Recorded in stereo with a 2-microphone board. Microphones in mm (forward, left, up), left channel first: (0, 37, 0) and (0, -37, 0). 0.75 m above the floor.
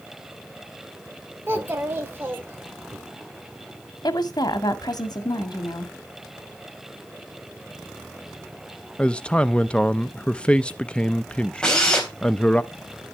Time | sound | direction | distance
1.5 | a child speaking | 30° right (ahead or behind) | 1.9 m
4.0 | a woman speaking | 65° left (ahead or behind) | 1.7 m
9.0 | a man speaking | 15° left (ahead or behind) | 0.5 m
11.6 | a drill | 10° left (ahead or behind) | 3.5 m